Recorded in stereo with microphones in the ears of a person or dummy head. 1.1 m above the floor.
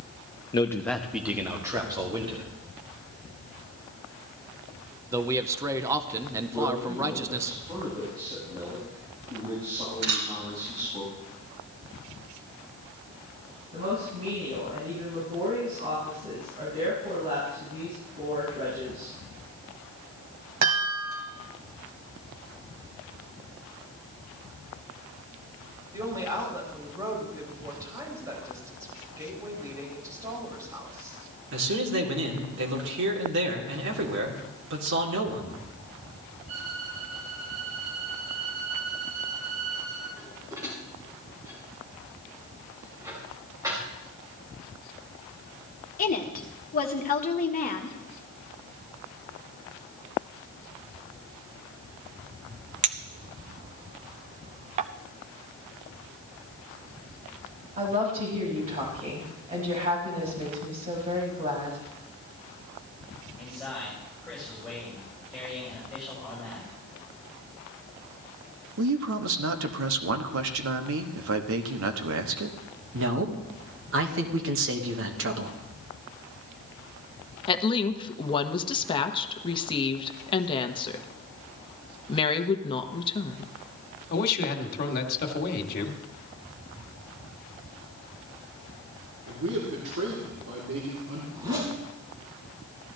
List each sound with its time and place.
0.5 s a man speaking: 25° left (ahead or behind), 0.9 m; by 2.5 s 25° right (ahead or behind), 3 m
5.1 s a man speaking: 15° right (ahead or behind), 0.7 m
6.5 s a man speaking: 25° right (ahead or behind), 7 m
10.0 s a camera shutter: 60° right (ahead or behind), 3.5 m
13.7 s a woman speaking: 50° right (ahead or behind), 7 m
20.6 s a chime: 50° right (ahead or behind), 2 m
25.9 s a woman speaking: 20° right (ahead or behind), 5 m
31.5 s a man speaking: 70° right (ahead or behind), 3 m
36.5 s a violin: 50° right (ahead or behind), 6.5 m
40.2 s dishes clattering: 20° right (ahead or behind), 4 m
46.0 s a woman speaking: 40° left (ahead or behind), 1.5 m
52.8 s a clink: 40° right (ahead or behind), 0.5 m
57.8 s a woman speaking: 45° right (ahead or behind), 6.5 m
63.4 s a man speaking: centre (ahead or behind), 6 m
68.8 s a man speaking: 75° right (ahead or behind), 1.3 m
72.9 s a man speaking: 65° right (ahead or behind), 1.3 m
77.5 s a woman speaking: 25° left (ahead or behind), 1.0 m
84.1 s a man speaking: 50° left (ahead or behind), 1.6 m
89.3 s a man speaking: 75° right (ahead or behind), 3 m
91.3 s a zipper: 25° right (ahead or behind), 5 m